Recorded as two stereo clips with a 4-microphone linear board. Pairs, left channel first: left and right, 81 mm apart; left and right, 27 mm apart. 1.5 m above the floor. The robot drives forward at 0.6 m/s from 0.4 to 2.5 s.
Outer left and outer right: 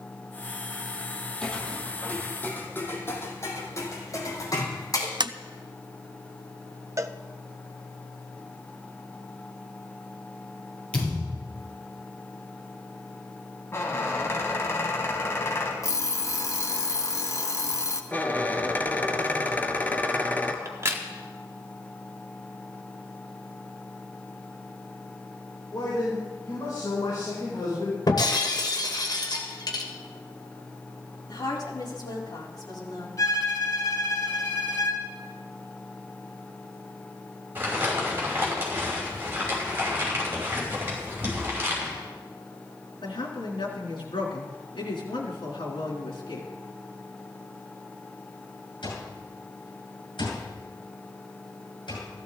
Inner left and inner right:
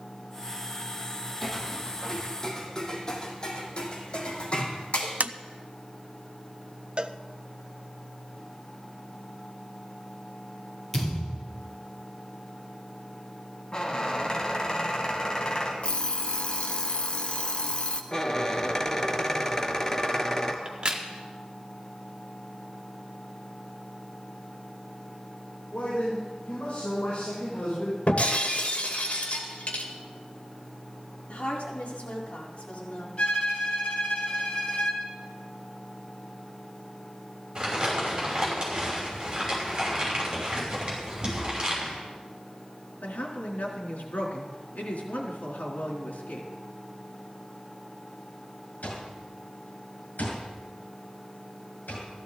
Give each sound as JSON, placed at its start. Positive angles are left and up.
{"t": 1.4, "sound": "footsteps", "side_deg": 10, "distance_m": 2.5}
{"t": 5.2, "sound": "tapping", "side_deg": -65, "distance_m": 0.5}
{"t": 7.0, "sound": "a cowbell", "side_deg": -40, "distance_m": 0.6}
{"t": 10.9, "sound": "a thud", "side_deg": 10, "distance_m": 7.0}
{"t": 13.7, "sound": "a squeak", "side_deg": 30, "distance_m": 3.0}
{"t": 15.8, "sound": "an alarm clock", "side_deg": 40, "distance_m": 1.0}
{"t": 18.1, "sound": "a squeak", "side_deg": 20, "distance_m": 1.7}
{"t": 20.6, "sound": "a crack", "side_deg": -35, "distance_m": 1.5}
{"t": 25.7, "sound": "a man speaking", "side_deg": 45, "distance_m": 7.0}
{"t": 28.1, "sound": "breaking glass", "side_deg": 55, "distance_m": 2.5}
{"t": 31.3, "sound": "a woman speaking", "side_deg": 55, "distance_m": 4.5}
{"t": 33.2, "sound": "a violin", "side_deg": 40, "distance_m": 4.5}
{"t": 37.5, "sound": "crumpling", "side_deg": -25, "distance_m": 6.0}
{"t": 43.0, "sound": "a woman speaking", "side_deg": 85, "distance_m": 4.0}
{"t": 48.8, "sound": "an alarm clock", "side_deg": 75, "distance_m": 6.5}